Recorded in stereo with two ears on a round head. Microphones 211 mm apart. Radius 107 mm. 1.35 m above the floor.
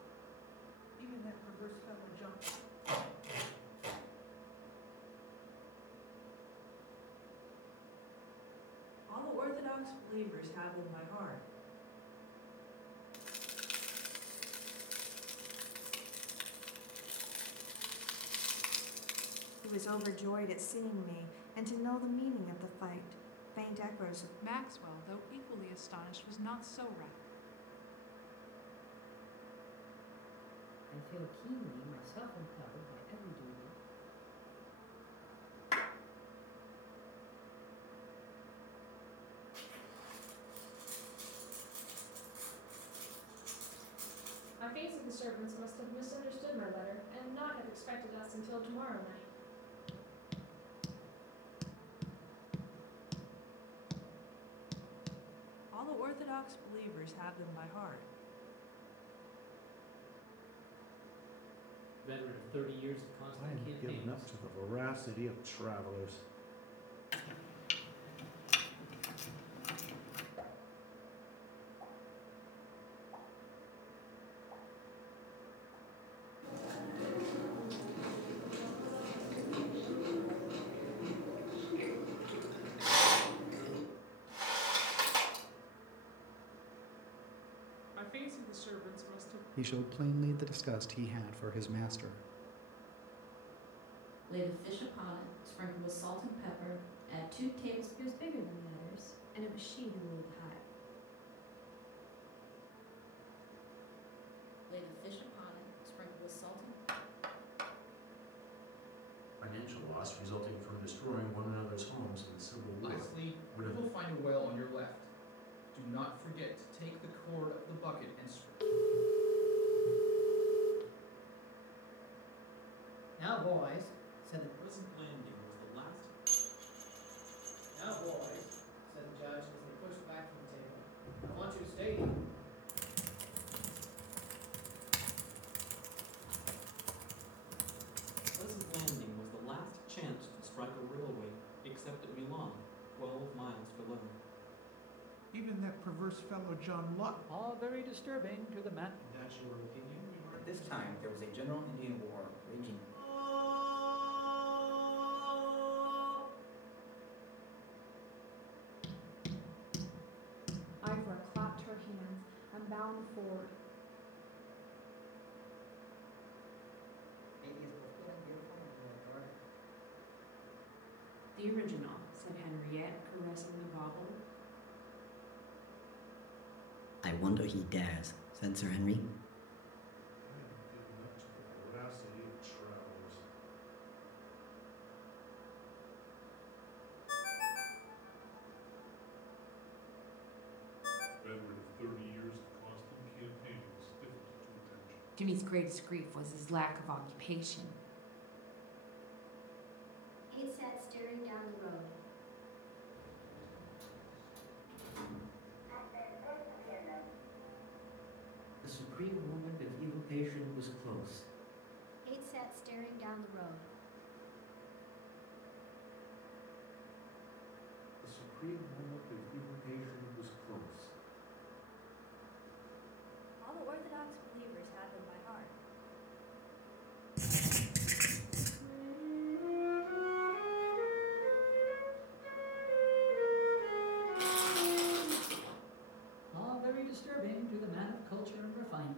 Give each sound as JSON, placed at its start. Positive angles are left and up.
{"t": 1.0, "sound": "a woman speaking", "side_deg": 10, "distance_m": 2.5}
{"t": 2.4, "sound": "tape being pulled", "side_deg": -35, "distance_m": 2.0}
{"t": 9.1, "sound": "a woman speaking", "side_deg": -85, "distance_m": 5.5}
{"t": 13.1, "sound": "a crack", "side_deg": 5, "distance_m": 1.1}
{"t": 19.6, "sound": "a woman speaking", "side_deg": 70, "distance_m": 0.5}
{"t": 24.4, "sound": "a woman speaking", "side_deg": 80, "distance_m": 0.7}
{"t": 30.9, "sound": "a man speaking", "side_deg": 40, "distance_m": 3.0}
{"t": 35.7, "sound": "a clap", "side_deg": 30, "distance_m": 2.5}
{"t": 39.5, "sound": "a zipper", "side_deg": -80, "distance_m": 5.5}
{"t": 44.6, "sound": "a woman speaking", "side_deg": -35, "distance_m": 1.4}
{"t": 49.9, "sound": "tapping", "side_deg": 0, "distance_m": 0.5}
{"t": 55.7, "sound": "a woman speaking", "side_deg": 75, "distance_m": 0.6}
{"t": 62.0, "sound": "a man speaking", "side_deg": -65, "distance_m": 1.9}
{"t": 63.4, "sound": "a man speaking", "side_deg": -10, "distance_m": 0.6}
{"t": 67.1, "sound": "chopping", "side_deg": 30, "distance_m": 0.6}
{"t": 70.4, "sound": "a pop", "side_deg": -15, "distance_m": 2.0}
{"t": 76.4, "sound": "chewing", "side_deg": -80, "distance_m": 4.5}
{"t": 82.8, "sound": "a rattle", "side_deg": -20, "distance_m": 3.5}
{"t": 88.0, "sound": "a woman speaking", "side_deg": -45, "distance_m": 1.6}
{"t": 89.6, "sound": "a man speaking", "side_deg": -35, "distance_m": 0.6}
{"t": 94.3, "sound": "a woman speaking", "side_deg": -60, "distance_m": 2.5}
{"t": 98.0, "sound": "a woman speaking", "side_deg": 40, "distance_m": 2.5}
{"t": 104.7, "sound": "a woman speaking", "side_deg": 45, "distance_m": 1.4}
{"t": 106.9, "sound": "knocking", "side_deg": -40, "distance_m": 1.4}
{"t": 109.4, "sound": "a man speaking", "side_deg": -85, "distance_m": 5.5}
{"t": 112.8, "sound": "a man speaking", "side_deg": 45, "distance_m": 1.6}
{"t": 118.6, "sound": "a phone ringing", "side_deg": 35, "distance_m": 1.1}
{"t": 123.2, "sound": "a man speaking", "side_deg": 55, "distance_m": 1.9}
{"t": 124.6, "sound": "a man speaking", "side_deg": -70, "distance_m": 5.5}
{"t": 126.3, "sound": "dishes clattering", "side_deg": -60, "distance_m": 1.3}
{"t": 127.7, "sound": "a man speaking", "side_deg": -35, "distance_m": 4.5}
{"t": 131.0, "sound": "breathing", "side_deg": 10, "distance_m": 4.0}
{"t": 132.7, "sound": "typing on a keyboard", "side_deg": -55, "distance_m": 0.9}
{"t": 138.4, "sound": "a man speaking", "side_deg": 5, "distance_m": 2.5}
{"t": 145.3, "sound": "a woman speaking", "side_deg": -70, "distance_m": 0.7}
{"t": 147.3, "sound": "a man speaking", "side_deg": -5, "distance_m": 0.8}
{"t": 149.0, "sound": "a man speaking", "side_deg": -85, "distance_m": 5.5}
{"t": 150.3, "sound": "a man speaking", "side_deg": 10, "distance_m": 2.5}
{"t": 152.9, "sound": "singing", "side_deg": -80, "distance_m": 1.9}
{"t": 158.8, "sound": "tapping", "side_deg": 30, "distance_m": 1.2}
{"t": 160.8, "sound": "a woman speaking", "side_deg": -20, "distance_m": 0.8}
{"t": 167.4, "sound": "a man speaking", "side_deg": -80, "distance_m": 2.5}
{"t": 171.4, "sound": "a woman speaking", "side_deg": -80, "distance_m": 3.0}
{"t": 177.0, "sound": "a man speaking", "side_deg": 50, "distance_m": 0.7}
{"t": 180.2, "sound": "a man speaking", "side_deg": -75, "distance_m": 5.5}
{"t": 187.1, "sound": "a ringtone", "side_deg": 45, "distance_m": 0.7}
{"t": 191.2, "sound": "a man speaking", "side_deg": -45, "distance_m": 5.5}
{"t": 195.2, "sound": "a woman speaking", "side_deg": -80, "distance_m": 1.2}
{"t": 200.3, "sound": "a woman speaking", "side_deg": -85, "distance_m": 4.5}
{"t": 202.9, "sound": "a sliding door", "side_deg": -80, "distance_m": 4.5}
{"t": 208.6, "sound": "a man speaking", "side_deg": -85, "distance_m": 4.0}
{"t": 212.1, "sound": "a woman speaking", "side_deg": -80, "distance_m": 1.0}
{"t": 218.0, "sound": "a man speaking", "side_deg": 10, "distance_m": 3.5}
{"t": 223.4, "sound": "a woman speaking", "side_deg": -10, "distance_m": 2.0}
{"t": 227.2, "sound": "writing", "side_deg": -10, "distance_m": 1.0}
{"t": 228.6, "sound": "a flute", "side_deg": -50, "distance_m": 5.0}
{"t": 234.2, "sound": "crushing", "side_deg": -55, "distance_m": 5.5}
{"t": 236.3, "sound": "a man speaking", "side_deg": -50, "distance_m": 5.0}